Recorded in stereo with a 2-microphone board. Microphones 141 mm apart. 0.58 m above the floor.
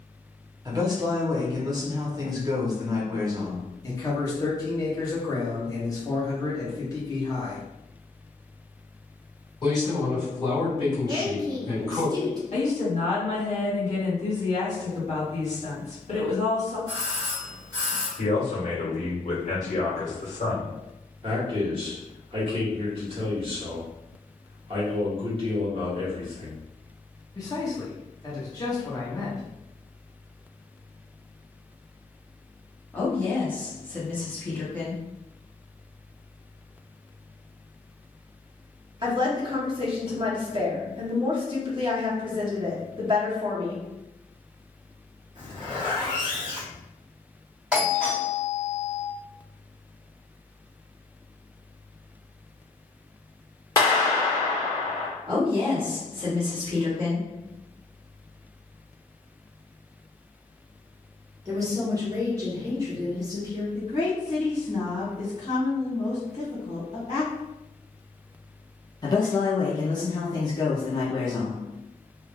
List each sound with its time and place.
0.7 s a man speaking: 25° right (ahead or behind), 0.9 m
3.8 s a man speaking: 25° left (ahead or behind), 0.8 m
9.6 s a man speaking: 30° left (ahead or behind), 1.8 m
11.1 s a woman speaking: 25° right (ahead or behind), 0.7 m
12.5 s a woman speaking: 55° left (ahead or behind), 1.6 m
16.9 s a doorbell: 25° right (ahead or behind), 1.3 m
18.2 s a man speaking: 60° left (ahead or behind), 1.6 m
21.2 s a man speaking: 40° right (ahead or behind), 1.4 m
27.4 s a man speaking: 25° left (ahead or behind), 0.8 m
32.9 s a woman speaking: 15° left (ahead or behind), 0.9 m
39.0 s a woman speaking: 35° right (ahead or behind), 0.9 m
45.4 s a zipper: 35° right (ahead or behind), 1.0 m
47.7 s a doorbell: 5° right (ahead or behind), 1.9 m
53.8 s a clap: 25° left (ahead or behind), 1.5 m
55.3 s a woman speaking: 25° right (ahead or behind), 1.0 m
61.5 s a woman speaking: 25° right (ahead or behind), 1.1 m
63.7 s a woman speaking: 55° left (ahead or behind), 1.4 m
69.0 s a man speaking: 30° left (ahead or behind), 0.6 m